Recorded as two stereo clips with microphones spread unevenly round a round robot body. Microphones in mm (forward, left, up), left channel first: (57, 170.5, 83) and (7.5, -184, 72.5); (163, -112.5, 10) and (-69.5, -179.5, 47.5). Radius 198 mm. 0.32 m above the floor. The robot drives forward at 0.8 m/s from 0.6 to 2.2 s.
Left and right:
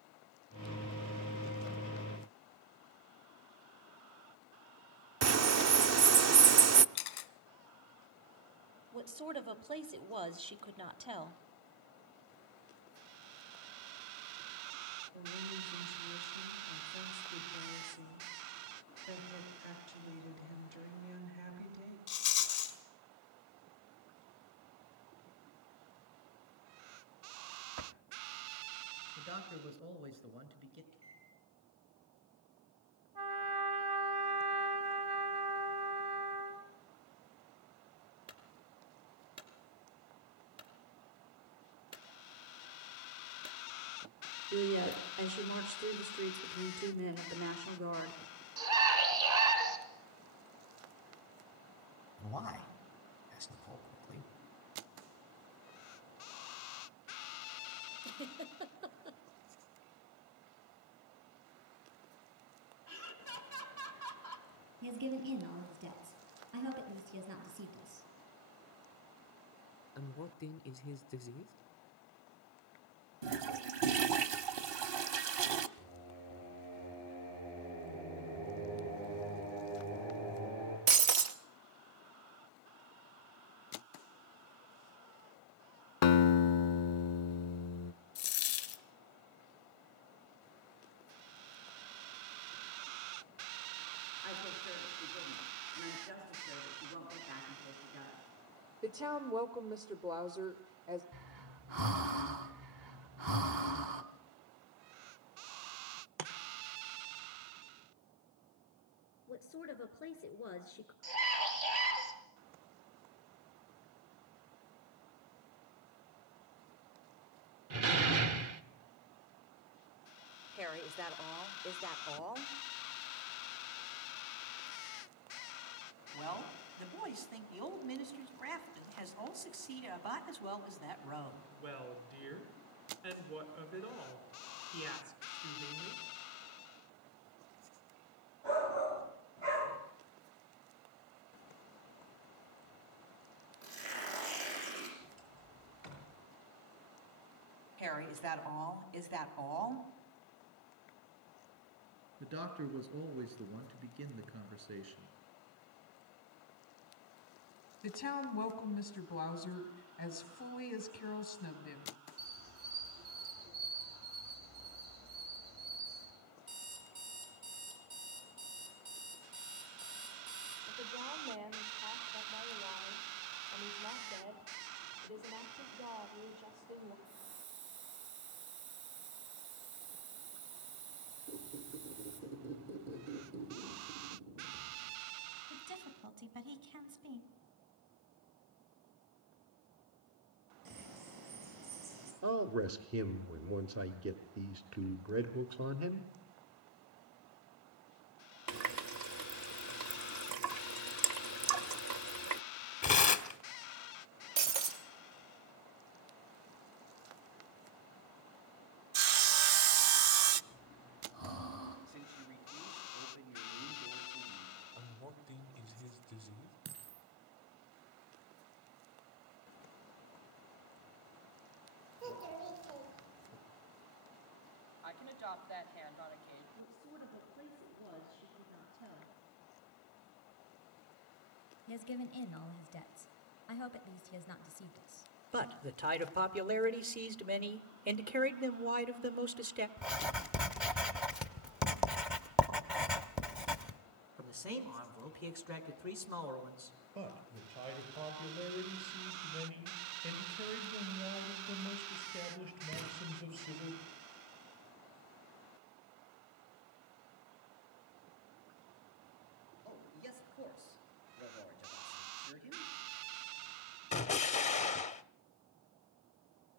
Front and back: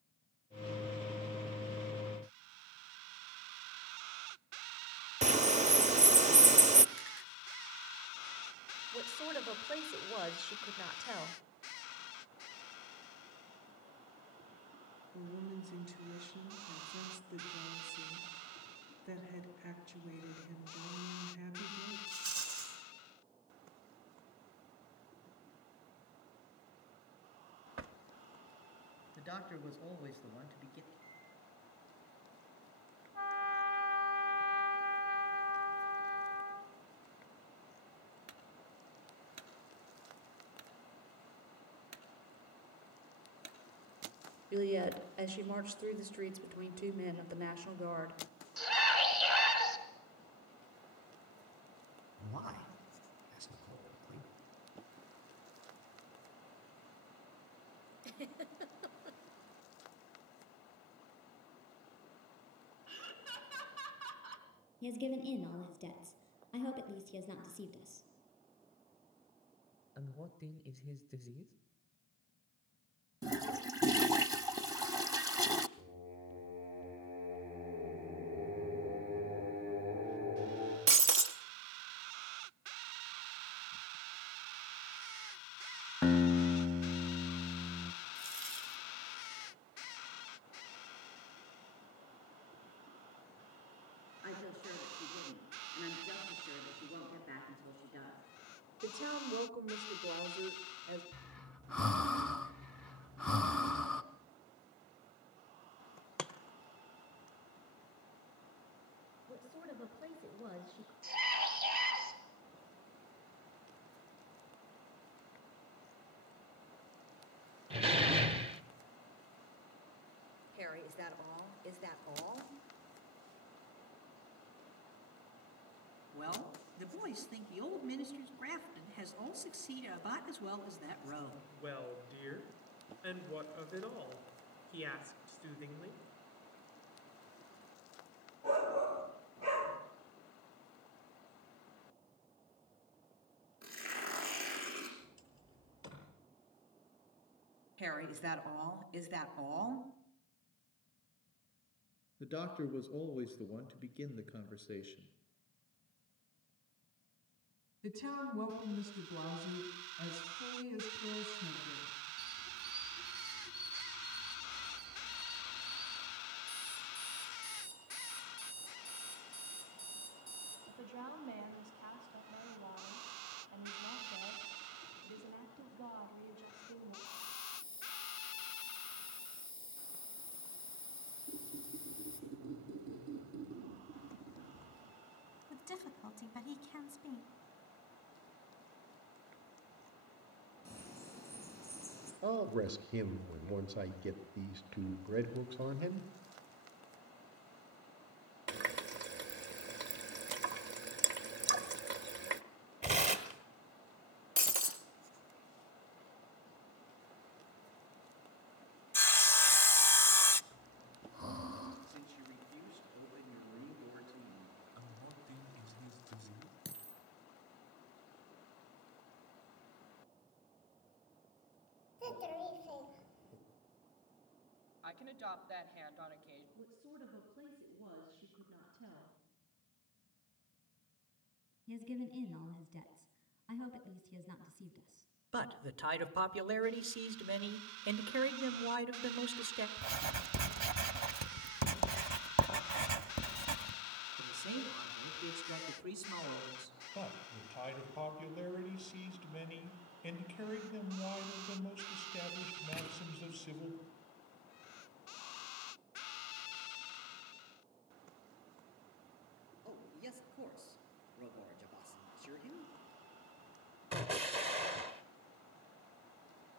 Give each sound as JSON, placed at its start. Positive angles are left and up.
{"t": 5.2, "sound": "a bird", "azimuth_deg": -100, "distance_m": 0.8}
{"t": 7.0, "sound": "a camera shutter", "azimuth_deg": 110, "distance_m": 0.9}
{"t": 8.9, "sound": "a woman speaking", "azimuth_deg": -60, "distance_m": 1.4}
{"t": 15.1, "sound": "a woman speaking", "azimuth_deg": -115, "distance_m": 5.5}
{"t": 22.1, "sound": "a rattle", "azimuth_deg": 145, "distance_m": 4.5}
{"t": 27.8, "sound": "a drawer", "azimuth_deg": -130, "distance_m": 1.0}
{"t": 29.2, "sound": "a man speaking", "azimuth_deg": -65, "distance_m": 4.5}
{"t": 30.9, "sound": "a microwave", "azimuth_deg": -145, "distance_m": 7.0}
{"t": 33.1, "sound": "a trumpet", "azimuth_deg": -115, "distance_m": 3.0}
{"t": 38.3, "sound": "a clunk", "azimuth_deg": -175, "distance_m": 2.0}
{"t": 44.5, "sound": "a woman speaking", "azimuth_deg": -115, "distance_m": 1.8}
{"t": 48.6, "sound": "a scream", "azimuth_deg": -75, "distance_m": 5.0}
{"t": 52.2, "sound": "a man speaking", "azimuth_deg": 165, "distance_m": 4.0}
{"t": 58.0, "sound": "a giggle", "azimuth_deg": -150, "distance_m": 1.2}
{"t": 62.9, "sound": "laughter", "azimuth_deg": -145, "distance_m": 4.5}
{"t": 64.8, "sound": "a woman speaking", "azimuth_deg": -60, "distance_m": 8.0}
{"t": 70.0, "sound": "a man speaking", "azimuth_deg": 100, "distance_m": 1.3}
{"t": 73.2, "sound": "a toilet flushing", "azimuth_deg": -85, "distance_m": 1.1}
{"t": 75.8, "sound": "singing", "azimuth_deg": -105, "distance_m": 9.5}
{"t": 80.9, "sound": "breaking glass", "azimuth_deg": -135, "distance_m": 1.2}
{"t": 86.0, "sound": "a guitar", "azimuth_deg": 100, "distance_m": 0.8}
{"t": 88.2, "sound": "a dropped coin", "azimuth_deg": 135, "distance_m": 1.3}
{"t": 94.2, "sound": "a woman speaking", "azimuth_deg": -115, "distance_m": 5.5}
{"t": 98.8, "sound": "a woman speaking", "azimuth_deg": -170, "distance_m": 1.3}
{"t": 101.1, "sound": "breathing", "azimuth_deg": -70, "distance_m": 1.8}
{"t": 106.2, "sound": "chopping", "azimuth_deg": -70, "distance_m": 1.6}
{"t": 109.3, "sound": "a woman speaking", "azimuth_deg": 120, "distance_m": 1.8}
{"t": 111.0, "sound": "a scream", "azimuth_deg": -110, "distance_m": 8.5}
{"t": 117.7, "sound": "a door slam", "azimuth_deg": -95, "distance_m": 1.1}
{"t": 120.5, "sound": "a woman speaking", "azimuth_deg": 180, "distance_m": 1.4}
{"t": 126.1, "sound": "a man speaking", "azimuth_deg": -115, "distance_m": 3.5}
{"t": 131.5, "sound": "a woman speaking", "azimuth_deg": -80, "distance_m": 5.0}
{"t": 138.4, "sound": "a shout", "azimuth_deg": -100, "distance_m": 8.0}
{"t": 143.6, "sound": "tearing paper", "azimuth_deg": -110, "distance_m": 10.0}
{"t": 145.0, "sound": "a sliding door", "azimuth_deg": -90, "distance_m": 7.5}
{"t": 147.8, "sound": "a woman speaking", "azimuth_deg": -120, "distance_m": 2.5}
{"t": 152.2, "sound": "a man speaking", "azimuth_deg": -50, "distance_m": 5.0}
{"t": 157.8, "sound": "a woman speaking", "azimuth_deg": 145, "distance_m": 3.0}
{"t": 162.2, "sound": "a squeak", "azimuth_deg": -115, "distance_m": 6.0}
{"t": 166.5, "sound": "an alarm clock", "azimuth_deg": -130, "distance_m": 10.0}
{"t": 170.7, "sound": "a woman speaking", "azimuth_deg": -170, "distance_m": 2.0}
{"t": 177.1, "sound": "a hiss", "azimuth_deg": -55, "distance_m": 6.0}
{"t": 181.3, "sound": "a squeak", "azimuth_deg": 180, "distance_m": 7.0}
{"t": 185.5, "sound": "a woman speaking", "azimuth_deg": -60, "distance_m": 3.0}
{"t": 190.7, "sound": "a bird", "azimuth_deg": -65, "distance_m": 9.0}
{"t": 192.2, "sound": "a man speaking", "azimuth_deg": -125, "distance_m": 1.5}
{"t": 198.5, "sound": "a running tap", "azimuth_deg": -120, "distance_m": 0.9}
{"t": 202.8, "sound": "tearing paper", "azimuth_deg": 140, "distance_m": 1.3}
{"t": 204.4, "sound": "breaking glass", "azimuth_deg": -110, "distance_m": 1.9}
{"t": 208.9, "sound": "sawing", "azimuth_deg": -65, "distance_m": 0.5}
{"t": 210.5, "sound": "breathing", "azimuth_deg": -90, "distance_m": 8.5}
{"t": 211.9, "sound": "a man speaking", "azimuth_deg": -145, "distance_m": 5.5}
{"t": 214.8, "sound": "a man speaking", "azimuth_deg": -170, "distance_m": 2.5}
{"t": 216.7, "sound": "a dropped coin", "azimuth_deg": -50, "distance_m": 3.5}
{"t": 222.0, "sound": "a child speaking", "azimuth_deg": -75, "distance_m": 7.0}
{"t": 224.8, "sound": "a woman speaking", "azimuth_deg": -115, "distance_m": 2.5}
{"t": 226.6, "sound": "a woman speaking", "azimuth_deg": -150, "distance_m": 6.0}
{"t": 231.7, "sound": "a woman speaking", "azimuth_deg": 130, "distance_m": 2.5}
{"t": 235.3, "sound": "a man speaking", "azimuth_deg": -155, "distance_m": 1.5}
{"t": 239.8, "sound": "writing", "azimuth_deg": 175, "distance_m": 1.1}
{"t": 244.2, "sound": "a man speaking", "azimuth_deg": 180, "distance_m": 3.0}
{"t": 246.9, "sound": "a man speaking", "azimuth_deg": -75, "distance_m": 7.5}
{"t": 252.7, "sound": "writing", "azimuth_deg": -70, "distance_m": 7.5}
{"t": 259.6, "sound": "a man speaking", "azimuth_deg": -110, "distance_m": 6.0}
{"t": 263.9, "sound": "an explosion", "azimuth_deg": 140, "distance_m": 0.8}